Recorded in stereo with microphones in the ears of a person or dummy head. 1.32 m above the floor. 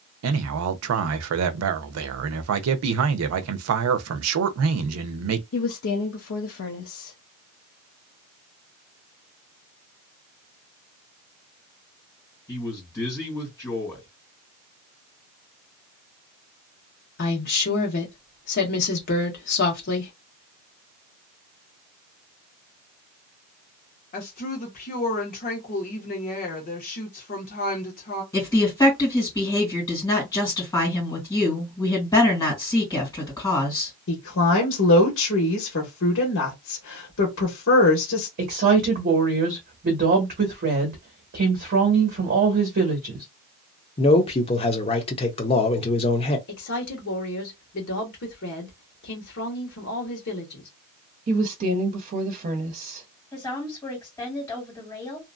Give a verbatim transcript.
Anyhow, I'll try for that barrel there, and if I get behind it, I can fire from short range and make... He was standing before the furnace. He was dizzy with joy. I am sure of it, said Missus Bird softly. As through the pure and tranquil evening air there shoots from time to time... If the effect of his behavior does not justify him with you, we had better not seek after the cause. He climbs low trees for fruit and nuts, but prefers to... Excited warriors, bedaubed with red, came thronging from all his villages. No pupil has a right to take the law into his own head. Excited warriors, bedaubed with red, came thronging from all his villages. He was standing before the furnace. His arms were extended over the rail,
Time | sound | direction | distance
0.2 | a man speaking | 75° right (ahead or behind) | 0.6 m
5.5 | a woman speaking | 70° left (ahead or behind) | 0.6 m
12.5 | a man speaking | 20° left (ahead or behind) | 2 m
17.2 | a woman speaking | 55° left (ahead or behind) | 1.2 m
24.1 | a woman speaking | 45° left (ahead or behind) | 1.2 m
28.3 | a woman speaking | 20° left (ahead or behind) | 2 m
34.1 | a woman speaking | 75° left (ahead or behind) | 1.3 m
38.4 | a woman speaking | 45° right (ahead or behind) | 1.2 m
44.0 | a man speaking | 30° left (ahead or behind) | 0.8 m
46.5 | a woman speaking | 60° left (ahead or behind) | 1.4 m
51.3 | a woman speaking | 45° right (ahead or behind) | 0.6 m
53.3 | a woman speaking | 20° left (ahead or behind) | 2 m